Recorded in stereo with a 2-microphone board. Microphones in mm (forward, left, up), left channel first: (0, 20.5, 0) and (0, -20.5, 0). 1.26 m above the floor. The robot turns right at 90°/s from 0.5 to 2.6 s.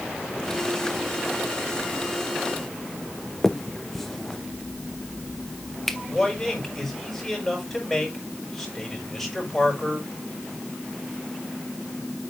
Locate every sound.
3.4 s a finger snap: 5° left (ahead or behind), 0.7 m
6.1 s a man speaking: 5° left (ahead or behind), 5 m